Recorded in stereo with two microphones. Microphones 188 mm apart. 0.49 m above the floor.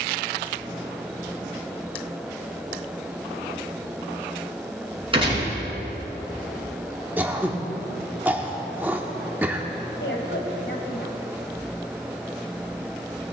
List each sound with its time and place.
5.1 s a gunshot: 30° right (ahead or behind), 4.5 m
7.2 s throat clearing: 10° right (ahead or behind), 1.1 m
10.0 s a woman speaking: 70° left (ahead or behind), 2.5 m